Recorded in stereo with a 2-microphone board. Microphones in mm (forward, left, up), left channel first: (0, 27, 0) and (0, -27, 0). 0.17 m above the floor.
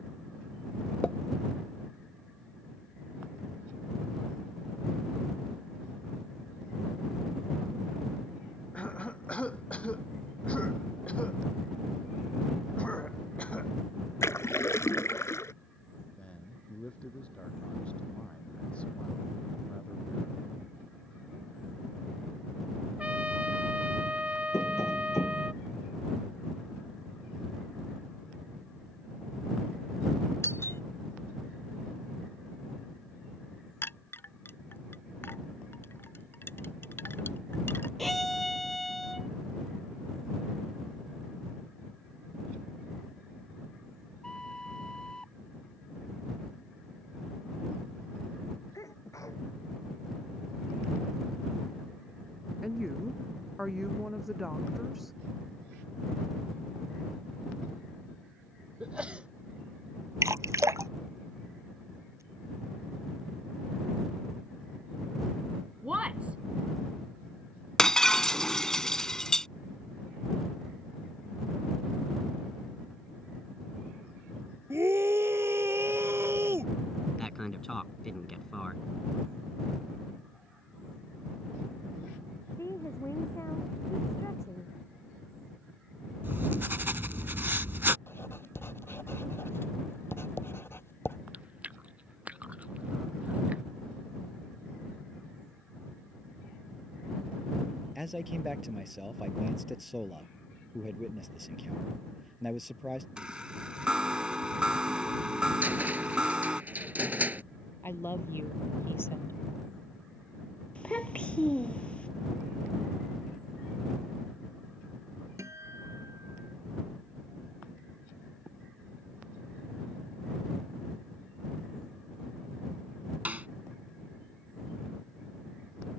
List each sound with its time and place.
1.0 s a pop: 20° left (ahead or behind)
8.7 s a cough: 25° left (ahead or behind)
14.2 s a splash: 65° left (ahead or behind)
16.2 s a man speaking: 20° left (ahead or behind)
23.0 s a trumpet: 25° right (ahead or behind)
24.5 s tapping: 65° left (ahead or behind)
30.4 s a doorbell: 50° left (ahead or behind)
33.8 s a chime: 50° left (ahead or behind)
38.0 s a violin: 5° left (ahead or behind)
44.2 s a flute: 15° left (ahead or behind)
48.7 s a sneeze: 80° left
52.6 s a woman speaking: 5° right (ahead or behind)
58.8 s a sneeze: 20° right (ahead or behind)
60.2 s dripping: 70° right (ahead or behind)
65.8 s a woman speaking: 20° right (ahead or behind)
67.8 s breaking glass: 10° left (ahead or behind)
74.7 s a scream: 50° right (ahead or behind)
77.2 s a man speaking: 10° left (ahead or behind)
82.6 s a woman speaking: 55° left (ahead or behind)
86.2 s writing: 40° right (ahead or behind)
88.1 s writing: 45° left (ahead or behind)
91.3 s chewing: 25° right (ahead or behind)
98.0 s a man speaking: centre (ahead or behind)
103.2 s a chime: 15° right (ahead or behind)
105.6 s a cupboard door: 35° right (ahead or behind)
107.8 s a woman speaking: 45° left (ahead or behind)
110.8 s a child speaking: 20° left (ahead or behind)
115.4 s a guitar: 65° right (ahead or behind)
123.2 s a snare drum: 30° right (ahead or behind)